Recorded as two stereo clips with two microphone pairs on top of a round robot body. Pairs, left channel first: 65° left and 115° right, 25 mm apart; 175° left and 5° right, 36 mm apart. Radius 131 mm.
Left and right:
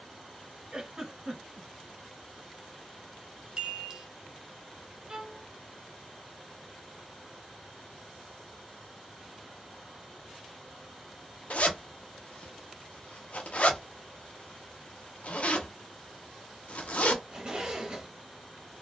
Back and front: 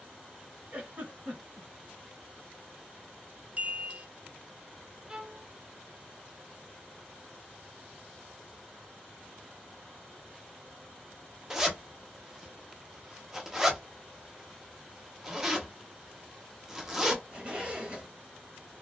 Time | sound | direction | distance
0.7 | a giggle | 55° right | 1.2 m
3.6 | a chime | 60° right | 0.7 m
5.1 | a violin | 75° right | 0.8 m
11.5 | a zipper | 80° left | 0.8 m
17.3 | a zipper | 60° right | 0.9 m